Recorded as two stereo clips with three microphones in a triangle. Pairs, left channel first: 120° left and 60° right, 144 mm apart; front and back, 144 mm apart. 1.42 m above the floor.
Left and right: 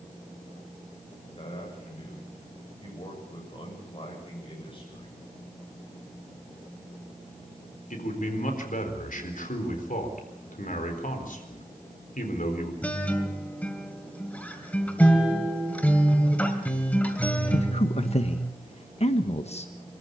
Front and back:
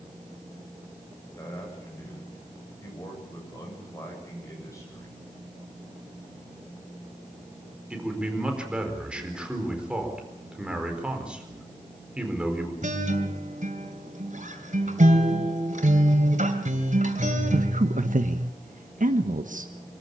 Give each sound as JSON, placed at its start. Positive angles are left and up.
{"t": 1.4, "sound": "a man speaking", "azimuth_deg": 70, "distance_m": 8.0}
{"t": 7.9, "sound": "a man speaking", "azimuth_deg": 95, "distance_m": 4.5}
{"t": 12.8, "sound": "a guitar", "azimuth_deg": -165, "distance_m": 2.5}
{"t": 17.5, "sound": "a man speaking", "azimuth_deg": 160, "distance_m": 1.2}